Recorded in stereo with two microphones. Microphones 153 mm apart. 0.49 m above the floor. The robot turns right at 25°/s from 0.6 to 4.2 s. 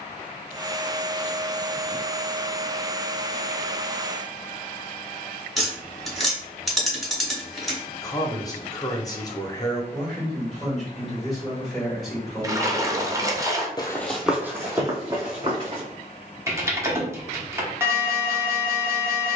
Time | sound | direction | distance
5.6 | tapping | centre (ahead or behind) | 1.5 m
7.9 | a man speaking | 25° left (ahead or behind) | 0.7 m
9.9 | a man speaking | centre (ahead or behind) | 1.4 m
12.4 | a splash | 20° right (ahead or behind) | 0.6 m
13.8 | running footsteps | 30° left (ahead or behind) | 0.7 m
16.5 | typing on a keyboard | 20° right (ahead or behind) | 0.9 m
17.8 | an alarm | 15° right (ahead or behind) | 1.0 m